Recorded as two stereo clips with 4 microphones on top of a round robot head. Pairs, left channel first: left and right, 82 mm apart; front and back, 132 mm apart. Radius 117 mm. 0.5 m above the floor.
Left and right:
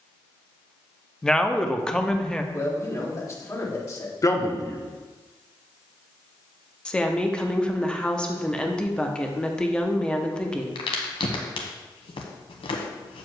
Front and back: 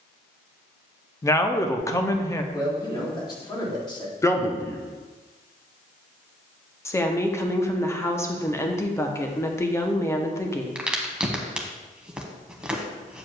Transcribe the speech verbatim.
Now it'll come in handy. W. Sammy, coming from the house with an empty bucket, met the young man at the gate.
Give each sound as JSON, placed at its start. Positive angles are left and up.
{"t": 1.2, "sound": "a man speaking", "azimuth_deg": 25, "distance_m": 0.8}
{"t": 2.5, "sound": "a man speaking", "azimuth_deg": 45, "distance_m": 2.0}
{"t": 4.2, "sound": "a man speaking", "azimuth_deg": 60, "distance_m": 1.1}
{"t": 6.8, "sound": "a woman speaking", "azimuth_deg": 30, "distance_m": 0.9}
{"t": 10.8, "sound": "a crack", "azimuth_deg": 95, "distance_m": 0.9}